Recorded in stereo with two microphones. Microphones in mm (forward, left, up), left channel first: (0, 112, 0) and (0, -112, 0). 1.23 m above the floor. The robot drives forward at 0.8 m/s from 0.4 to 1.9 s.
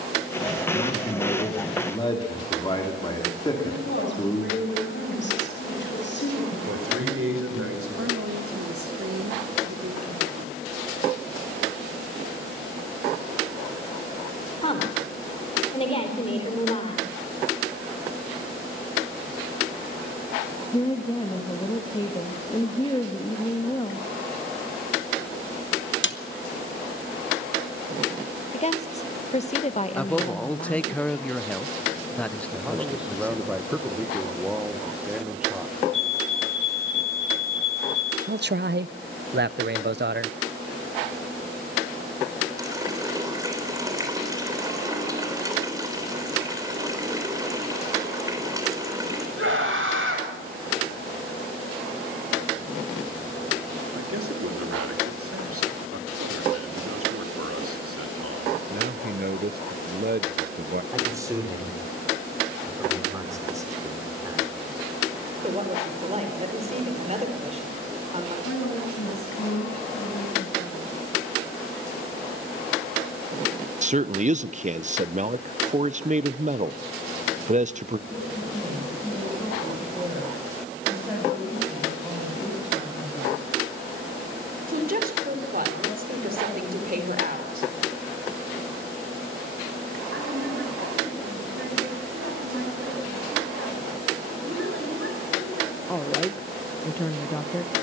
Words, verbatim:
Lead is divided by the thickness. Two. Or three, eight, and nineteen. Huh. And again, you need to move on. Here again is a little table, and here is the evening meal. The guests, preceded by above all, take care of your health. That is the hostess surrounded by perpendicular walls and standing chalk. I'll try, laughed the Rainbow's daughter. Noticed lead was divided. I could sue him for my consequences for my time. So what was his delight at receiving another commission? It certainly isn't canned, said Malik, for it's made of metal. But as to... Per- to just her fun, let's think of something to pay her out. All right, returned the doctor.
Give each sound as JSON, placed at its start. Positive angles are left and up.
{"t": 0.7, "sound": "a man speaking", "side_deg": 25, "distance_m": 2.5}
{"t": 3.5, "sound": "a woman speaking", "side_deg": 55, "distance_m": 7.0}
{"t": 6.7, "sound": "a man speaking", "side_deg": -75, "distance_m": 5.0}
{"t": 8.0, "sound": "a woman speaking", "side_deg": -90, "distance_m": 2.0}
{"t": 14.6, "sound": "a woman speaking", "side_deg": 25, "distance_m": 3.5}
{"t": 20.7, "sound": "a woman speaking", "side_deg": 20, "distance_m": 1.6}
{"t": 26.0, "sound": "a snare drum", "side_deg": 60, "distance_m": 1.0}
{"t": 28.5, "sound": "a woman speaking", "side_deg": 30, "distance_m": 1.0}
{"t": 29.9, "sound": "a man speaking", "side_deg": 5, "distance_m": 0.5}
{"t": 32.5, "sound": "a man speaking", "side_deg": -5, "distance_m": 1.2}
{"t": 35.9, "sound": "a fire alarm", "side_deg": 65, "distance_m": 4.0}
{"t": 38.3, "sound": "a man speaking", "side_deg": -50, "distance_m": 0.6}
{"t": 42.6, "sound": "a running tap", "side_deg": -15, "distance_m": 3.5}
{"t": 49.4, "sound": "a scream", "side_deg": -65, "distance_m": 7.5}
{"t": 53.9, "sound": "a man speaking", "side_deg": -80, "distance_m": 2.5}
{"t": 58.7, "sound": "a man speaking", "side_deg": -45, "distance_m": 0.7}
{"t": 60.9, "sound": "a man speaking", "side_deg": -15, "distance_m": 3.5}
{"t": 65.4, "sound": "a woman speaking", "side_deg": -30, "distance_m": 4.5}
{"t": 68.5, "sound": "a woman speaking", "side_deg": 85, "distance_m": 9.0}
{"t": 73.8, "sound": "a man speaking", "side_deg": -35, "distance_m": 0.7}
{"t": 78.1, "sound": "a woman speaking", "side_deg": -5, "distance_m": 7.5}
{"t": 84.7, "sound": "a woman speaking", "side_deg": -40, "distance_m": 3.5}
{"t": 90.1, "sound": "a woman speaking", "side_deg": -65, "distance_m": 9.0}
{"t": 95.9, "sound": "a woman speaking", "side_deg": 10, "distance_m": 0.9}